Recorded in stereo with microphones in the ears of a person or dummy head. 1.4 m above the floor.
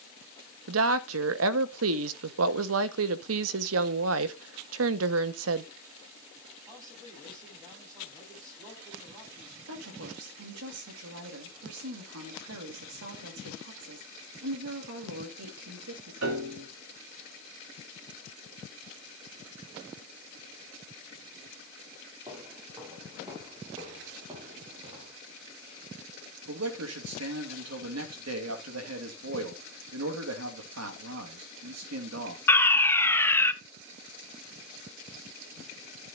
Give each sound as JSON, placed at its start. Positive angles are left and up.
{"t": 0.7, "sound": "a woman speaking", "side_deg": -80, "distance_m": 0.9}
{"t": 6.7, "sound": "a man speaking", "side_deg": -20, "distance_m": 8.5}
{"t": 9.7, "sound": "a woman speaking", "side_deg": -90, "distance_m": 3.0}
{"t": 16.2, "sound": "a piano", "side_deg": -80, "distance_m": 3.0}
{"t": 22.3, "sound": "footsteps", "side_deg": -20, "distance_m": 7.0}
{"t": 26.5, "sound": "a man speaking", "side_deg": -80, "distance_m": 2.5}
{"t": 32.5, "sound": "a fire alarm", "side_deg": 15, "distance_m": 0.7}